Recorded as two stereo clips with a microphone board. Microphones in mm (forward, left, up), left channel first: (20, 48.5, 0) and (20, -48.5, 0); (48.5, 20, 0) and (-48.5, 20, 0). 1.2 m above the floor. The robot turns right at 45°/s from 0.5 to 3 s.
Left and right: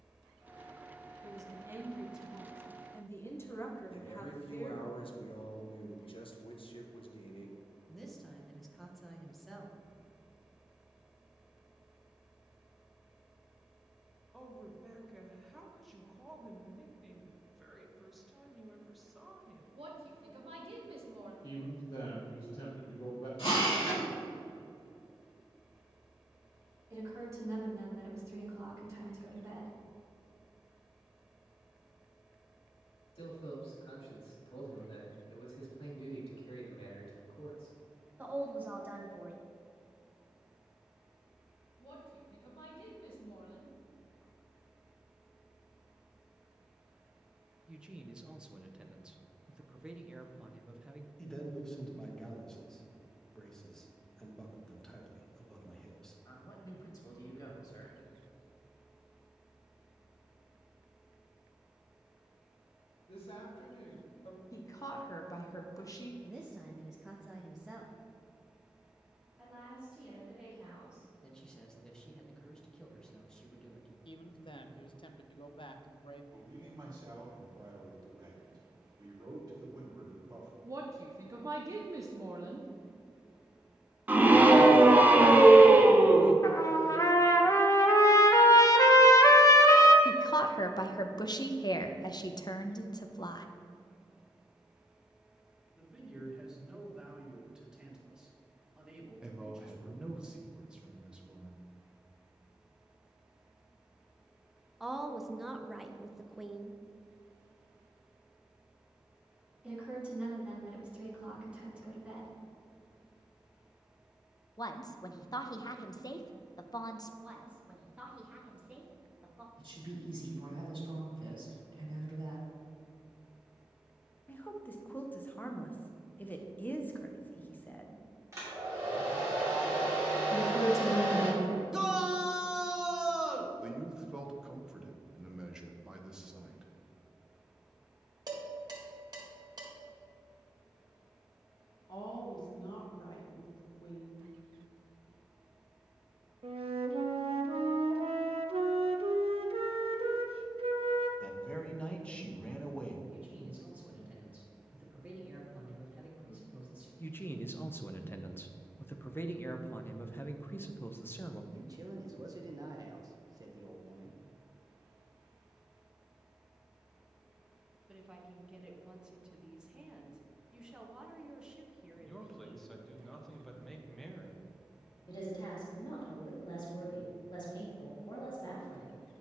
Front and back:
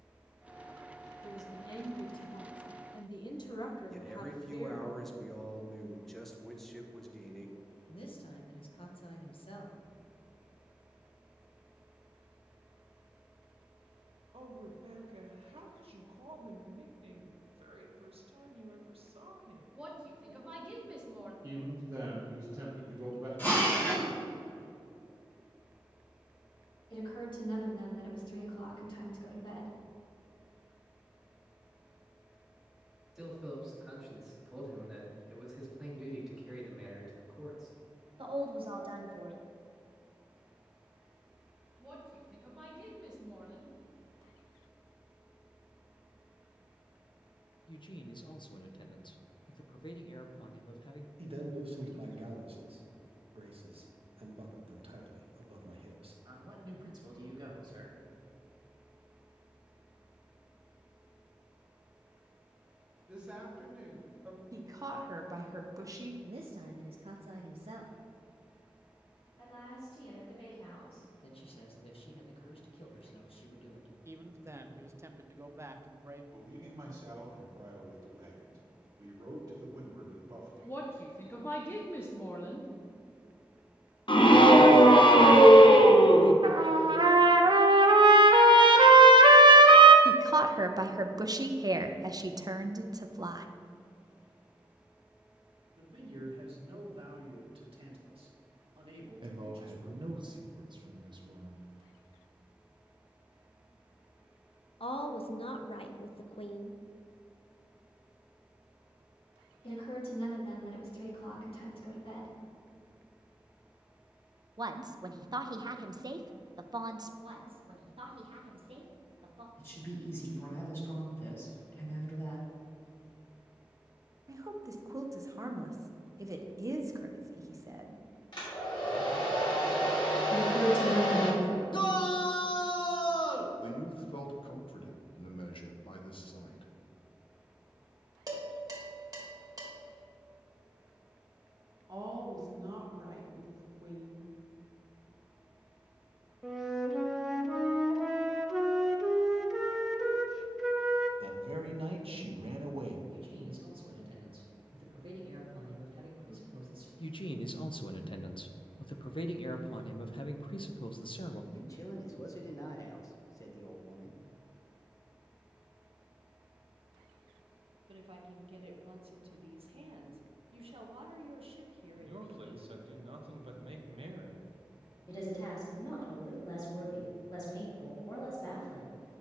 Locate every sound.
1.2 s a woman speaking: 50° right, 0.9 m; by 4.9 s 30° left, 0.9 m
3.9 s a man speaking: 85° left, 0.9 m
7.9 s a woman speaking: straight ahead, 1.0 m
14.3 s a woman speaking: straight behind, 1.1 m
19.7 s a woman speaking: 100° right, 1.6 m
21.4 s a man speaking: 120° left, 1.2 m
23.4 s a drill: 70° left, 2.5 m
26.9 s a woman speaking: 30° right, 2.5 m
33.1 s a man speaking: 95° left, 2.5 m
38.2 s a woman speaking: 160° right, 1.2 m
41.8 s a woman speaking: 100° left, 1.4 m
47.7 s a man speaking: 10° right, 0.7 m
51.2 s a man speaking: 175° left, 1.2 m
56.2 s a man speaking: 140° left, 1.8 m
63.1 s a woman speaking: 100° left, 1.6 m
64.5 s a woman speaking: 135° left, 0.6 m
66.2 s a woman speaking: 175° right, 0.6 m
69.4 s a woman speaking: 10° right, 2 m
71.2 s a man speaking: 10° left, 1.3 m
74.0 s a man speaking: 120° left, 0.6 m
76.3 s a man speaking: 140° right, 1.6 m
80.6 s a woman speaking: 55° right, 0.6 m
84.1 s a scream: 20° right, 0.8 m
86.4 s a trumpet: 145° left, 0.6 m
90.0 s a woman speaking: 130° left, 0.5 m
95.8 s a man speaking: 175° right, 1.7 m
99.2 s a man speaking: 170° right, 0.7 m
104.8 s a woman speaking: straight ahead, 0.6 m
109.6 s a woman speaking: 10° right, 2.5 m
114.6 s a woman speaking: 135° left, 0.5 m
117.2 s a woman speaking: 165° right, 1.1 m
119.6 s a woman speaking: 60° right, 2.5 m
124.3 s a woman speaking: 150° left, 0.7 m
128.3 s a hair dryer: 30° right, 2.5 m
130.3 s a woman speaking: 35° left, 2.5 m
131.7 s a shout: 5° right, 1.0 m
133.6 s a man speaking: 10° right, 0.8 m
138.3 s dishes clattering: 130° right, 1.7 m
141.9 s a woman speaking: 130° left, 1.1 m
146.4 s a flute: 95° right, 0.6 m
151.2 s a man speaking: 170° left, 0.9 m
153.1 s a man speaking: 160° right, 1.9 m
157.0 s a man speaking: 25° left, 0.6 m
161.5 s a man speaking: 45° right, 1.0 m
167.9 s a woman speaking: 170° right, 1.0 m
172.0 s a man speaking: 175° left, 1.0 m
175.1 s a woman speaking: 50° left, 1.9 m